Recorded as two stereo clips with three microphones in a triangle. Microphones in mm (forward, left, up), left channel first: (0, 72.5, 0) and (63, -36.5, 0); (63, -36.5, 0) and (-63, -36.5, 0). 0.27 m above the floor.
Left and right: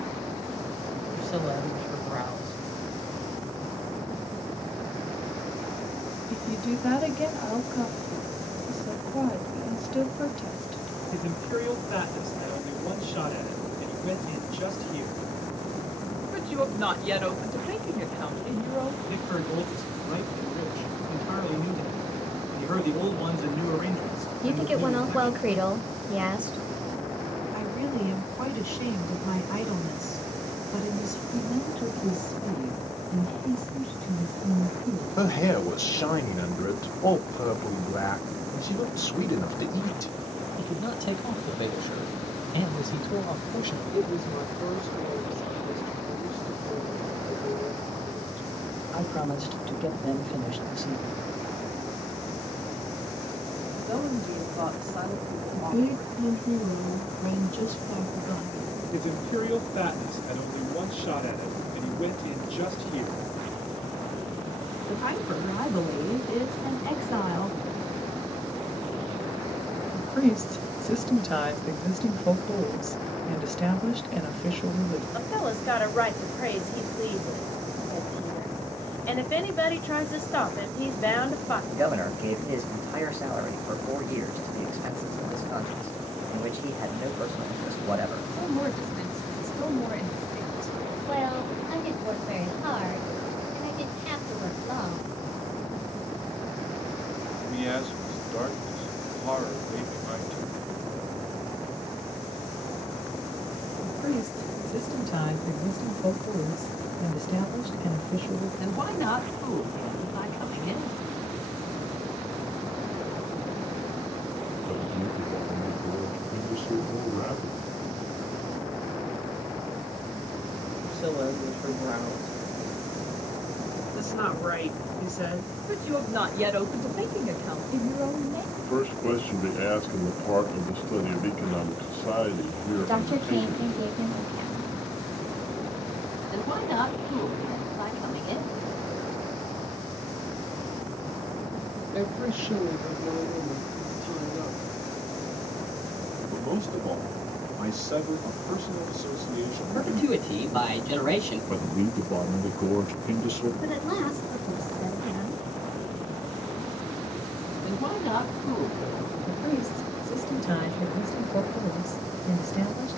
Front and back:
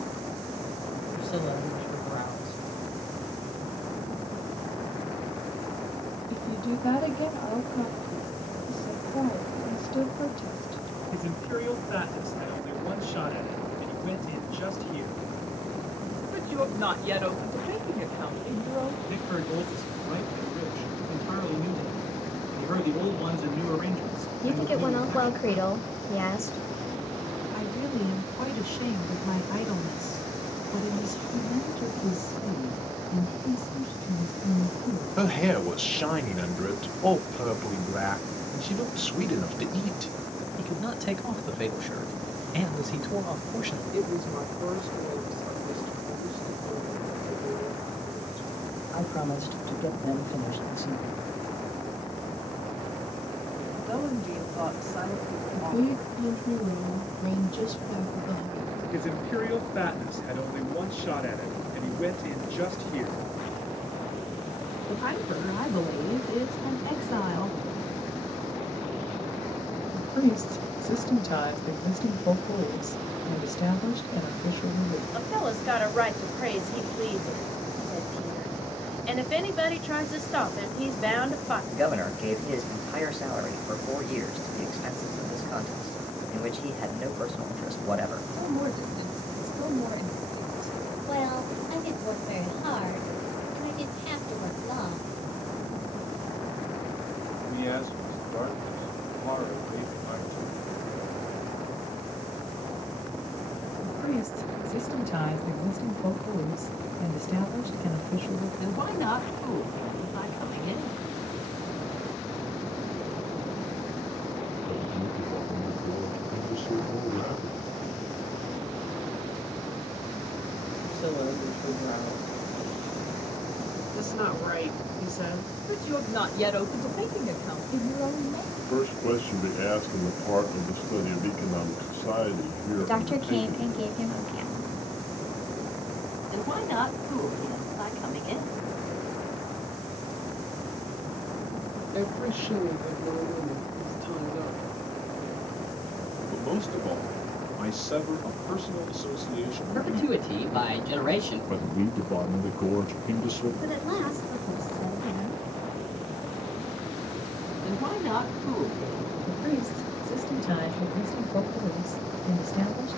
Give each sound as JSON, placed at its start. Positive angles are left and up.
{"t": 1.1, "sound": "a woman speaking", "azimuth_deg": 30, "distance_m": 1.9}
{"t": 6.3, "sound": "a woman speaking", "azimuth_deg": 30, "distance_m": 1.3}
{"t": 11.1, "sound": "a man speaking", "azimuth_deg": 65, "distance_m": 3.0}
{"t": 16.3, "sound": "a woman speaking", "azimuth_deg": -130, "distance_m": 1.0}
{"t": 19.1, "sound": "a man speaking", "azimuth_deg": 60, "distance_m": 3.0}
{"t": 24.4, "sound": "a woman speaking", "azimuth_deg": 0, "distance_m": 0.9}
{"t": 27.5, "sound": "a woman speaking", "azimuth_deg": 55, "distance_m": 3.0}
{"t": 31.3, "sound": "a woman speaking", "azimuth_deg": 45, "distance_m": 1.4}
{"t": 35.2, "sound": "a man speaking", "azimuth_deg": 85, "distance_m": 1.0}
{"t": 40.6, "sound": "a man speaking", "azimuth_deg": 90, "distance_m": 1.3}
{"t": 43.9, "sound": "a woman speaking", "azimuth_deg": 110, "distance_m": 1.0}
{"t": 48.9, "sound": "a man speaking", "azimuth_deg": 40, "distance_m": 1.6}
{"t": 53.8, "sound": "a woman speaking", "azimuth_deg": -90, "distance_m": 1.8}
{"t": 55.5, "sound": "a woman speaking", "azimuth_deg": 45, "distance_m": 3.0}
{"t": 58.9, "sound": "a man speaking", "azimuth_deg": 75, "distance_m": 3.0}
{"t": 64.9, "sound": "a woman speaking", "azimuth_deg": 55, "distance_m": 3.0}
{"t": 70.0, "sound": "a woman speaking", "azimuth_deg": 35, "distance_m": 1.1}
{"t": 75.1, "sound": "a woman speaking", "azimuth_deg": 85, "distance_m": 0.9}
{"t": 81.7, "sound": "a man speaking", "azimuth_deg": -95, "distance_m": 1.0}
{"t": 88.3, "sound": "a woman speaking", "azimuth_deg": -160, "distance_m": 1.3}
{"t": 91.1, "sound": "a woman speaking", "azimuth_deg": 25, "distance_m": 2.0}
{"t": 97.5, "sound": "a man speaking", "azimuth_deg": 25, "distance_m": 1.3}
{"t": 103.8, "sound": "a woman speaking", "azimuth_deg": 65, "distance_m": 3.0}
{"t": 108.6, "sound": "a woman speaking", "azimuth_deg": 60, "distance_m": 2.5}
{"t": 114.7, "sound": "a man speaking", "azimuth_deg": 55, "distance_m": 2.5}
{"t": 120.8, "sound": "a woman speaking", "azimuth_deg": 15, "distance_m": 1.2}
{"t": 123.9, "sound": "a woman speaking", "azimuth_deg": 55, "distance_m": 3.5}
{"t": 125.7, "sound": "a woman speaking", "azimuth_deg": -15, "distance_m": 1.0}
{"t": 128.6, "sound": "a man speaking", "azimuth_deg": 55, "distance_m": 1.1}
{"t": 132.8, "sound": "a woman speaking", "azimuth_deg": -90, "distance_m": 1.6}
{"t": 136.3, "sound": "a woman speaking", "azimuth_deg": 70, "distance_m": 2.0}
{"t": 141.9, "sound": "a woman speaking", "azimuth_deg": -125, "distance_m": 1.1}
{"t": 146.3, "sound": "a man speaking", "azimuth_deg": -95, "distance_m": 1.2}
{"t": 149.6, "sound": "a man speaking", "azimuth_deg": 55, "distance_m": 2.5}
{"t": 151.5, "sound": "a man speaking", "azimuth_deg": 55, "distance_m": 3.0}
{"t": 153.6, "sound": "a woman speaking", "azimuth_deg": 60, "distance_m": 3.0}
{"t": 157.6, "sound": "a woman speaking", "azimuth_deg": 80, "distance_m": 2.5}
{"t": 159.2, "sound": "a woman speaking", "azimuth_deg": 60, "distance_m": 3.5}